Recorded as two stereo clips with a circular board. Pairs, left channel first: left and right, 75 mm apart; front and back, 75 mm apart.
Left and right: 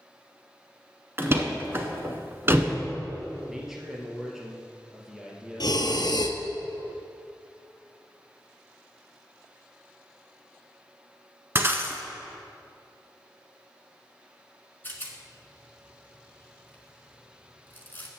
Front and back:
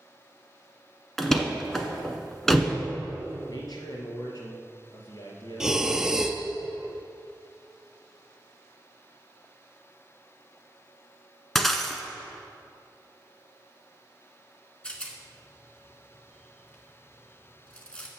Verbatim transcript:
Nature and origin of the idea.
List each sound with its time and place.
1.2 s a door slam: 85° right, 0.9 m
3.5 s a man speaking: 5° right, 2 m
5.6 s breathing: 95° left, 0.7 m
11.6 s breaking glass: 85° right, 0.9 m
14.8 s a rattle: 60° left, 1.3 m